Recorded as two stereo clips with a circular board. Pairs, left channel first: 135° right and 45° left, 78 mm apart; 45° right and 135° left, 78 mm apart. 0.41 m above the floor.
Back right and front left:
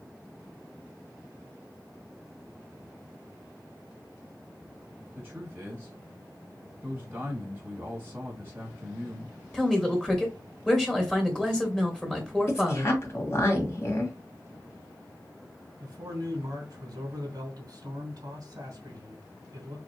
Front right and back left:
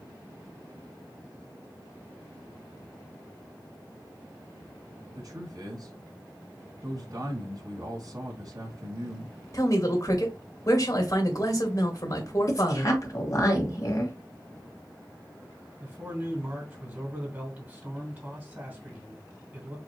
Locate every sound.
5.2 s a man speaking: 105° left, 2.5 m
9.5 s a man speaking: 55° right, 2.0 m
12.5 s a woman speaking: 85° right, 1.9 m
15.8 s a man speaking: 75° left, 2.5 m